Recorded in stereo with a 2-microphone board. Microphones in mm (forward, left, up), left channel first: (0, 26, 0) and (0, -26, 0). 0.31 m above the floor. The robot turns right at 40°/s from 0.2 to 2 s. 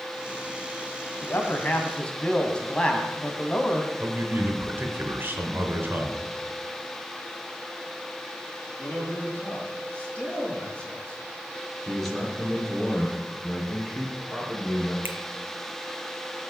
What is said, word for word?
The upper half of his bill is black, but the lower... I'll give you the particulars some other time. Whatever you thought. Still not sexy. He is not coming to work. I think he probably will.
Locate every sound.
1.2 s a man speaking: 125° left, 2 m; by 3.9 s 155° left, 2 m
4.0 s a man speaking: 40° right (ahead or behind), 3 m
8.8 s a man speaking: 15° left (ahead or behind), 7 m
11.8 s a man speaking: centre (ahead or behind), 4.5 m
15.1 s a finger snap: 40° right (ahead or behind), 1.5 m